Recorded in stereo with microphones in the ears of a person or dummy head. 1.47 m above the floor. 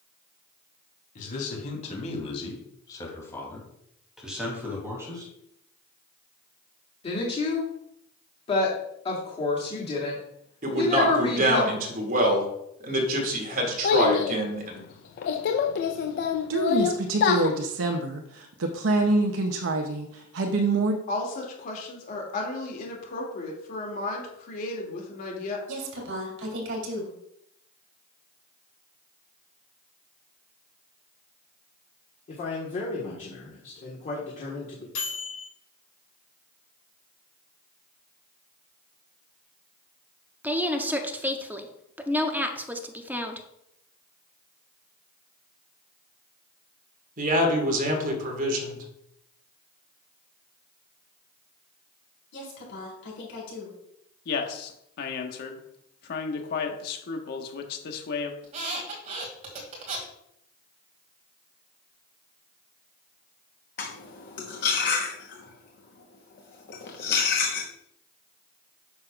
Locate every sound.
1.1 s a man speaking: 60° left (ahead or behind), 3.5 m; by 5.2 s 10° right (ahead or behind), 3.5 m
7.0 s a woman speaking: 20° left (ahead or behind), 2.5 m
10.6 s a man speaking: 40° right (ahead or behind), 2 m
13.8 s a child speaking: 40° left (ahead or behind), 0.6 m
16.5 s a woman speaking: 75° right (ahead or behind), 0.8 m
21.1 s a woman speaking: 55° left (ahead or behind), 2.5 m
25.7 s a woman speaking: 65° right (ahead or behind), 3 m
32.3 s a man speaking: 30° left (ahead or behind), 1.5 m
35.0 s a microwave: 75° left (ahead or behind), 4.5 m
40.4 s a woman speaking: 5° right (ahead or behind), 0.8 m
47.2 s a man speaking: 40° right (ahead or behind), 1.9 m
52.3 s a woman speaking: 80° left, 4.5 m
54.2 s a man speaking: 70° left (ahead or behind), 1.4 m
58.4 s a squeak: 40° right (ahead or behind), 1.7 m
63.8 s cutlery clinking: 35° left (ahead or behind), 1.0 m